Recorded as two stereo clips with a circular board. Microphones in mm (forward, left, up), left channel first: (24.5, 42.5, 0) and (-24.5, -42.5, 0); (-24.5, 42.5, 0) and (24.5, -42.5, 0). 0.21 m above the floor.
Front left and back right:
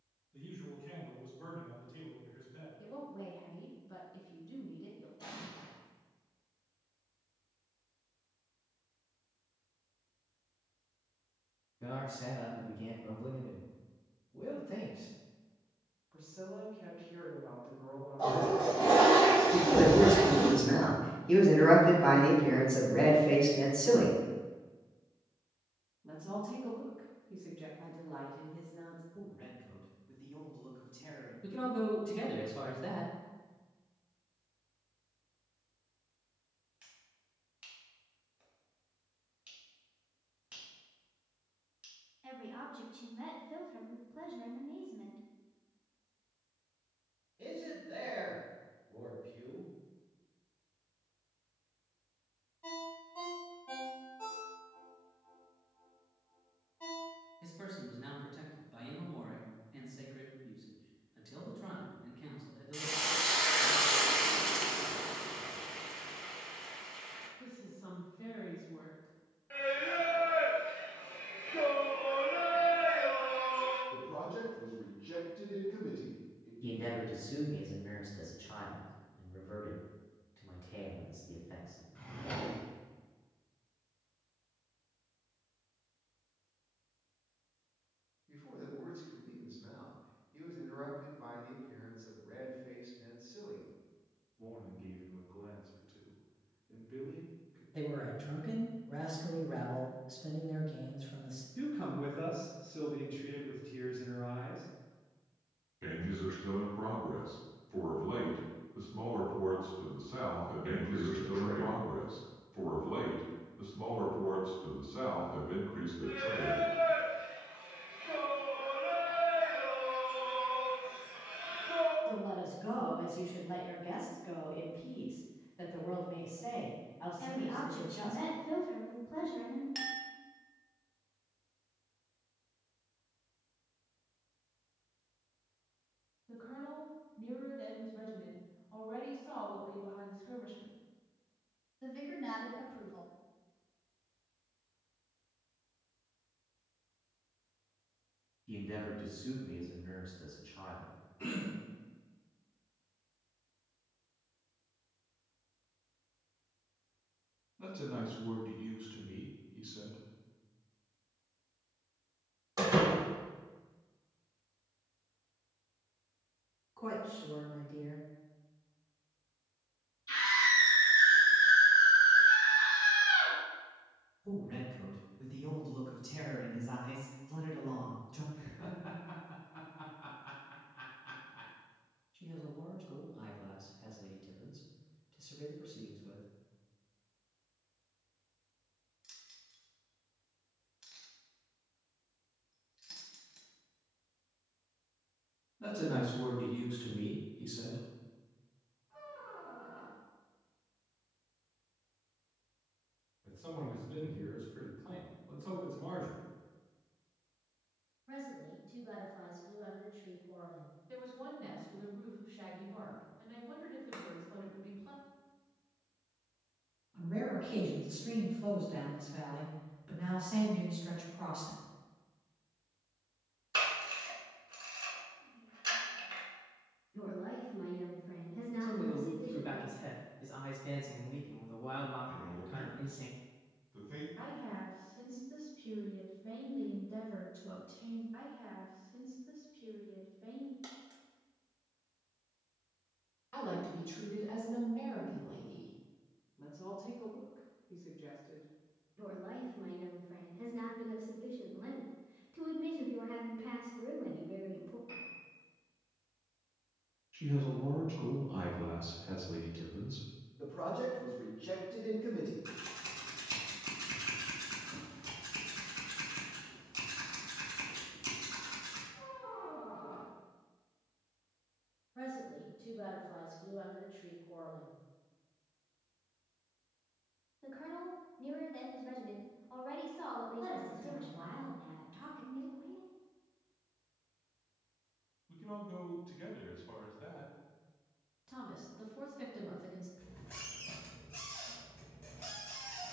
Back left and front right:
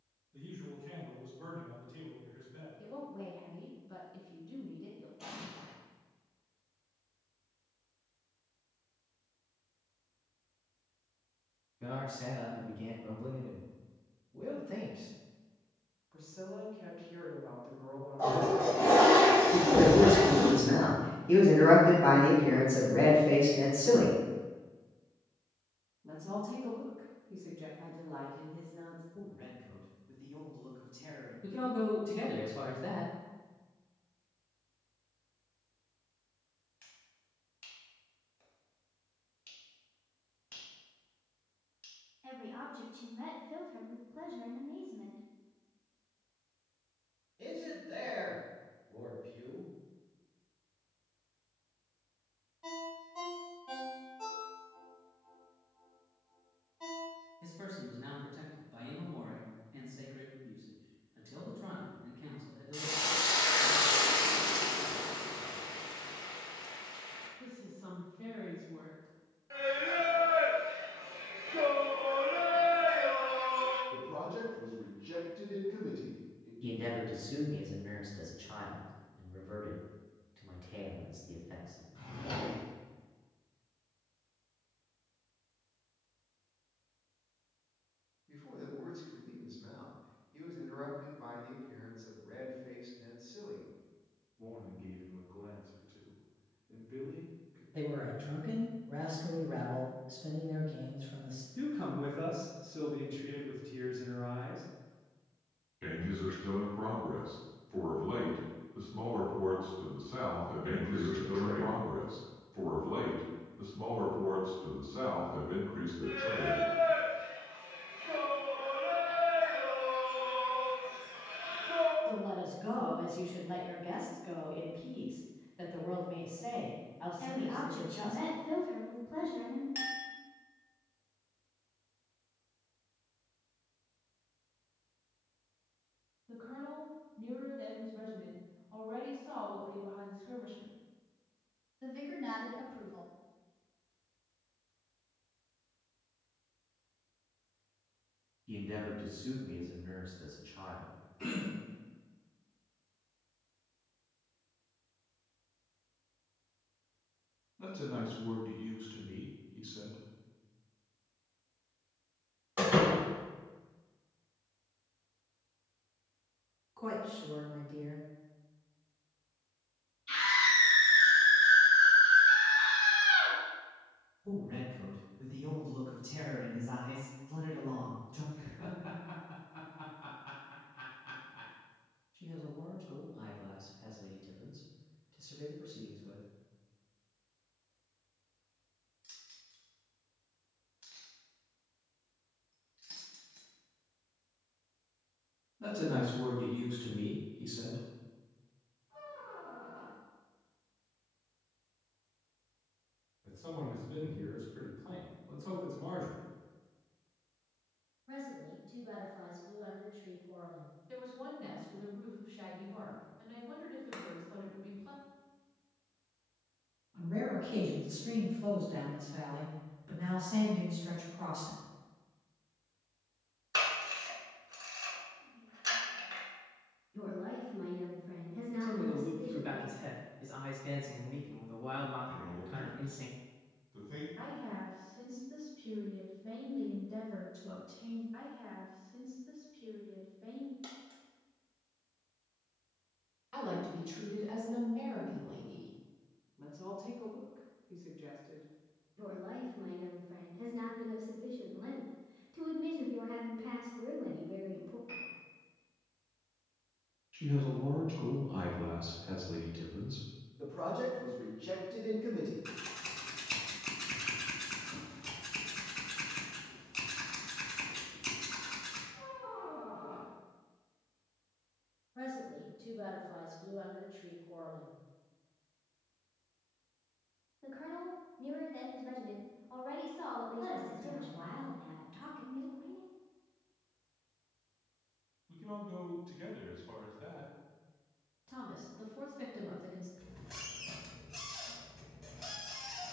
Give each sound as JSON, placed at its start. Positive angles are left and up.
{"t": 0.3, "sound": "a man speaking", "azimuth_deg": -10, "distance_m": 1.9}
{"t": 2.8, "sound": "a woman speaking", "azimuth_deg": 90, "distance_m": 2.0}
{"t": 5.2, "sound": "an explosion", "azimuth_deg": 25, "distance_m": 0.9}
{"t": 11.8, "sound": "a man speaking", "azimuth_deg": 45, "distance_m": 1.7}
{"t": 16.1, "sound": "a woman speaking", "azimuth_deg": -155, "distance_m": 1.1}
{"t": 18.2, "sound": "a toilet flushing", "azimuth_deg": 65, "distance_m": 1.4}
{"t": 19.5, "sound": "a man speaking", "azimuth_deg": 125, "distance_m": 1.0}
{"t": 26.0, "sound": "a woman speaking", "azimuth_deg": -55, "distance_m": 1.2}
{"t": 27.8, "sound": "a woman speaking", "azimuth_deg": -55, "distance_m": 1.0}
{"t": 29.1, "sound": "a man speaking", "azimuth_deg": 80, "distance_m": 1.7}
{"t": 31.4, "sound": "a man speaking", "azimuth_deg": 125, "distance_m": 1.1}
{"t": 36.8, "sound": "a finger snap", "azimuth_deg": 180, "distance_m": 1.1}
{"t": 42.2, "sound": "a woman speaking", "azimuth_deg": -60, "distance_m": 1.2}
{"t": 47.4, "sound": "a man speaking", "azimuth_deg": -160, "distance_m": 1.0}
{"t": 52.6, "sound": "a ringtone", "azimuth_deg": 10, "distance_m": 0.7}
{"t": 57.4, "sound": "a man speaking", "azimuth_deg": -35, "distance_m": 1.1}
{"t": 62.7, "sound": "frying", "azimuth_deg": 145, "distance_m": 0.5}
{"t": 67.4, "sound": "a woman speaking", "azimuth_deg": 55, "distance_m": 1.8}
{"t": 69.5, "sound": "singing", "azimuth_deg": -10, "distance_m": 0.5}
{"t": 73.9, "sound": "a man speaking", "azimuth_deg": 95, "distance_m": 1.1}
{"t": 76.6, "sound": "a man speaking", "azimuth_deg": 20, "distance_m": 1.7}
{"t": 82.0, "sound": "a drawer", "azimuth_deg": 130, "distance_m": 0.8}
{"t": 88.3, "sound": "a man speaking", "azimuth_deg": -155, "distance_m": 1.1}
{"t": 94.4, "sound": "a man speaking", "azimuth_deg": -50, "distance_m": 1.5}
{"t": 97.7, "sound": "a man speaking", "azimuth_deg": -45, "distance_m": 1.0}
{"t": 101.5, "sound": "a man speaking", "azimuth_deg": 105, "distance_m": 1.7}
{"t": 105.8, "sound": "a man speaking", "azimuth_deg": -125, "distance_m": 1.3}
{"t": 110.6, "sound": "a man speaking", "azimuth_deg": -50, "distance_m": 2.0}
{"t": 116.0, "sound": "singing", "azimuth_deg": -70, "distance_m": 0.7}
{"t": 122.1, "sound": "a woman speaking", "azimuth_deg": 55, "distance_m": 1.1}
{"t": 127.2, "sound": "a woman speaking", "azimuth_deg": 65, "distance_m": 1.1}
{"t": 129.8, "sound": "a clink", "azimuth_deg": -35, "distance_m": 0.7}
{"t": 136.3, "sound": "a woman speaking", "azimuth_deg": 0, "distance_m": 1.6}
{"t": 141.8, "sound": "a woman speaking", "azimuth_deg": -5, "distance_m": 1.2}
{"t": 148.5, "sound": "a man speaking", "azimuth_deg": -5, "distance_m": 1.9}
{"t": 151.2, "sound": "throat clearing", "azimuth_deg": 35, "distance_m": 1.6}
{"t": 157.6, "sound": "a woman speaking", "azimuth_deg": 180, "distance_m": 1.3}
{"t": 162.6, "sound": "a door slam", "azimuth_deg": -120, "distance_m": 1.4}
{"t": 166.8, "sound": "a woman speaking", "azimuth_deg": 40, "distance_m": 1.6}
{"t": 170.1, "sound": "a scream", "azimuth_deg": 45, "distance_m": 2.0}
{"t": 174.2, "sound": "a man speaking", "azimuth_deg": -30, "distance_m": 1.8}
{"t": 178.3, "sound": "laughter", "azimuth_deg": 85, "distance_m": 1.4}
{"t": 182.1, "sound": "a man speaking", "azimuth_deg": 155, "distance_m": 1.2}
{"t": 189.0, "sound": "keys jangling", "azimuth_deg": -50, "distance_m": 0.7}
{"t": 195.6, "sound": "a woman speaking", "azimuth_deg": 5, "distance_m": 1.2}
{"t": 198.9, "sound": "a squeak", "azimuth_deg": -40, "distance_m": 1.1}
{"t": 203.2, "sound": "a man speaking", "azimuth_deg": -65, "distance_m": 2.0}
{"t": 208.1, "sound": "a woman speaking", "azimuth_deg": -80, "distance_m": 1.4}
{"t": 210.9, "sound": "a woman speaking", "azimuth_deg": -145, "distance_m": 1.5}
{"t": 213.9, "sound": "chopping", "azimuth_deg": -140, "distance_m": 0.6}
{"t": 216.9, "sound": "a man speaking", "azimuth_deg": -60, "distance_m": 1.7}
{"t": 223.5, "sound": "a camera shutter", "azimuth_deg": -100, "distance_m": 1.1}
{"t": 226.9, "sound": "a woman speaking", "azimuth_deg": 45, "distance_m": 1.8}
{"t": 228.6, "sound": "a man speaking", "azimuth_deg": 40, "distance_m": 1.7}
{"t": 232.1, "sound": "a man speaking", "azimuth_deg": -60, "distance_m": 1.7}
{"t": 234.2, "sound": "a woman speaking", "azimuth_deg": 100, "distance_m": 1.6}
{"t": 238.1, "sound": "a woman speaking", "azimuth_deg": -125, "distance_m": 1.0}
{"t": 240.6, "sound": "a dropped coin", "azimuth_deg": -75, "distance_m": 0.7}
{"t": 243.3, "sound": "a woman speaking", "azimuth_deg": 15, "distance_m": 1.9}
{"t": 246.4, "sound": "a woman speaking", "azimuth_deg": 30, "distance_m": 1.9}
{"t": 249.0, "sound": "a woman speaking", "azimuth_deg": -70, "distance_m": 1.4}
{"t": 254.9, "sound": "a piano", "azimuth_deg": 65, "distance_m": 1.7}
{"t": 257.1, "sound": "a man speaking", "azimuth_deg": -105, "distance_m": 1.1}
{"t": 260.4, "sound": "a man speaking", "azimuth_deg": 25, "distance_m": 1.3}
{"t": 262.4, "sound": "scissors", "azimuth_deg": -155, "distance_m": 0.6}
{"t": 268.9, "sound": "a squeak", "azimuth_deg": 75, "distance_m": 0.7}
{"t": 271.9, "sound": "a woman speaking", "azimuth_deg": 95, "distance_m": 1.7}
{"t": 277.4, "sound": "a woman speaking", "azimuth_deg": 120, "distance_m": 1.1}
{"t": 280.4, "sound": "a woman speaking", "azimuth_deg": -135, "distance_m": 1.0}
{"t": 285.3, "sound": "a man speaking", "azimuth_deg": 5, "distance_m": 1.0}
{"t": 288.3, "sound": "a woman speaking", "azimuth_deg": -55, "distance_m": 1.0}
{"t": 290.0, "sound": "a squeak", "azimuth_deg": 25, "distance_m": 0.8}